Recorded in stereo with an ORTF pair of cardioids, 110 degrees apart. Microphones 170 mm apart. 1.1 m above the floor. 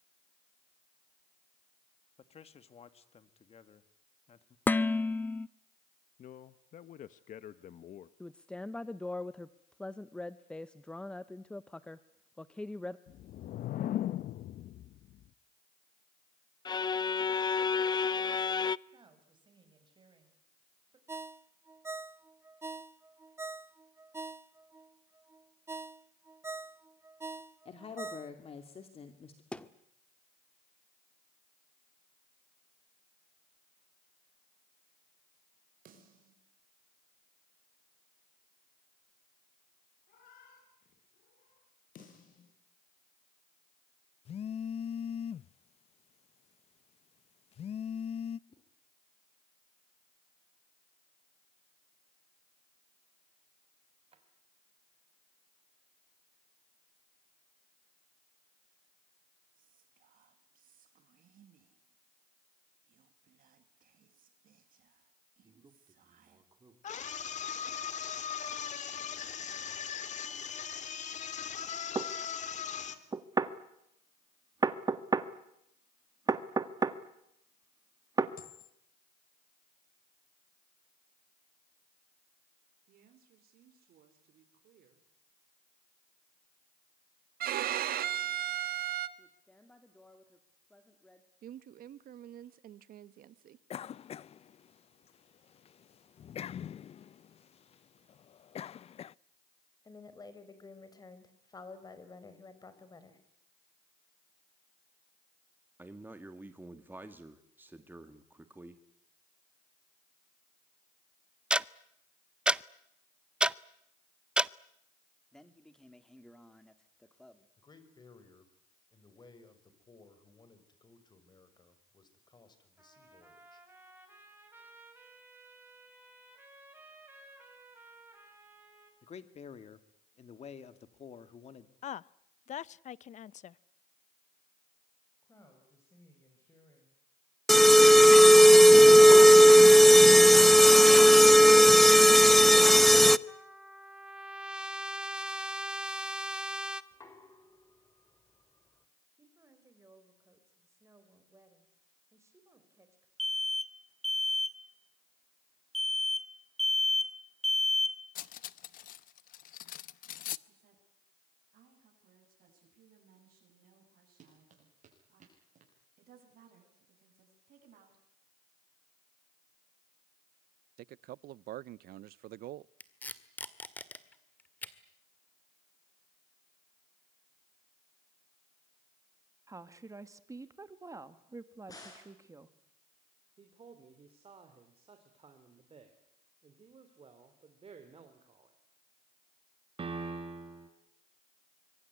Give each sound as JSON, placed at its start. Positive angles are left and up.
{"t": 2.2, "sound": "a man speaking", "azimuth_deg": 40, "distance_m": 2.0}
{"t": 4.7, "sound": "dishes clattering", "azimuth_deg": 10, "distance_m": 0.8}
{"t": 6.2, "sound": "a man speaking", "azimuth_deg": 50, "distance_m": 1.0}
{"t": 8.2, "sound": "a woman speaking", "azimuth_deg": 5, "distance_m": 0.8}
{"t": 13.1, "sound": "a whoosh", "azimuth_deg": 60, "distance_m": 0.7}
{"t": 16.6, "sound": "a violin", "azimuth_deg": 25, "distance_m": 0.5}
{"t": 18.9, "sound": "a woman speaking", "azimuth_deg": -30, "distance_m": 6.5}
{"t": 21.1, "sound": "a ringtone", "azimuth_deg": -15, "distance_m": 0.6}
{"t": 27.6, "sound": "a woman speaking", "azimuth_deg": 35, "distance_m": 2.5}
{"t": 29.5, "sound": "a thud", "azimuth_deg": 5, "distance_m": 1.3}
{"t": 35.9, "sound": "a snare drum", "azimuth_deg": -60, "distance_m": 6.0}
{"t": 40.1, "sound": "a cat meowing", "azimuth_deg": 65, "distance_m": 9.5}
{"t": 42.0, "sound": "a snare drum", "azimuth_deg": 55, "distance_m": 9.5}
{"t": 44.2, "sound": "a phone buzzing", "azimuth_deg": 40, "distance_m": 0.6}
{"t": 48.5, "sound": "a whoosh", "azimuth_deg": 25, "distance_m": 6.0}
{"t": 54.1, "sound": "a drawer", "azimuth_deg": -40, "distance_m": 4.0}
{"t": 59.5, "sound": "whispering", "azimuth_deg": -60, "distance_m": 2.0}
{"t": 65.4, "sound": "a man speaking", "azimuth_deg": -25, "distance_m": 4.0}
{"t": 66.8, "sound": "a scream", "azimuth_deg": 45, "distance_m": 3.5}
{"t": 72.0, "sound": "knocking", "azimuth_deg": -25, "distance_m": 1.5}
{"t": 78.4, "sound": "a dropped coin", "azimuth_deg": 65, "distance_m": 2.5}
{"t": 82.9, "sound": "a woman speaking", "azimuth_deg": -70, "distance_m": 4.0}
{"t": 87.4, "sound": "a violin", "azimuth_deg": -65, "distance_m": 1.5}
{"t": 89.2, "sound": "a woman speaking", "azimuth_deg": 5, "distance_m": 2.5}
{"t": 91.4, "sound": "a woman speaking", "azimuth_deg": -65, "distance_m": 1.4}
{"t": 93.7, "sound": "a cough", "azimuth_deg": 40, "distance_m": 0.5}
{"t": 99.8, "sound": "a woman speaking", "azimuth_deg": 25, "distance_m": 4.5}
{"t": 105.8, "sound": "a man speaking", "azimuth_deg": -10, "distance_m": 2.0}
{"t": 111.5, "sound": "ticking", "azimuth_deg": -5, "distance_m": 0.5}
{"t": 115.3, "sound": "a man speaking", "azimuth_deg": 5, "distance_m": 3.0}
{"t": 117.6, "sound": "a man speaking", "azimuth_deg": 25, "distance_m": 6.0}
{"t": 122.8, "sound": "a trumpet", "azimuth_deg": -15, "distance_m": 6.5}
{"t": 129.0, "sound": "a man speaking", "azimuth_deg": 40, "distance_m": 2.5}
{"t": 131.8, "sound": "a woman speaking", "azimuth_deg": 45, "distance_m": 0.7}
{"t": 135.2, "sound": "a woman speaking", "azimuth_deg": 15, "distance_m": 7.0}
{"t": 137.5, "sound": "an alarm", "azimuth_deg": 0, "distance_m": 0.7}
{"t": 143.3, "sound": "a trumpet", "azimuth_deg": -5, "distance_m": 1.2}
{"t": 146.9, "sound": "knocking", "azimuth_deg": 20, "distance_m": 4.5}
{"t": 149.2, "sound": "a woman speaking", "azimuth_deg": -15, "distance_m": 5.0}
{"t": 153.2, "sound": "an alarm", "azimuth_deg": 0, "distance_m": 1.4}
{"t": 158.2, "sound": "cutlery clinking", "azimuth_deg": 60, "distance_m": 0.8}
{"t": 160.5, "sound": "a woman speaking", "azimuth_deg": -65, "distance_m": 8.0}
{"t": 164.2, "sound": "running footsteps", "azimuth_deg": -50, "distance_m": 8.5}
{"t": 166.0, "sound": "a woman speaking", "azimuth_deg": -65, "distance_m": 9.0}
{"t": 170.8, "sound": "a man speaking", "azimuth_deg": -65, "distance_m": 0.5}
{"t": 172.8, "sound": "tape being pulled", "azimuth_deg": 10, "distance_m": 1.9}
{"t": 179.5, "sound": "a woman speaking", "azimuth_deg": -20, "distance_m": 2.0}
{"t": 181.7, "sound": "a crack", "azimuth_deg": 20, "distance_m": 9.0}
{"t": 183.4, "sound": "a man speaking", "azimuth_deg": -35, "distance_m": 3.0}
{"t": 189.8, "sound": "a piano", "azimuth_deg": -35, "distance_m": 4.0}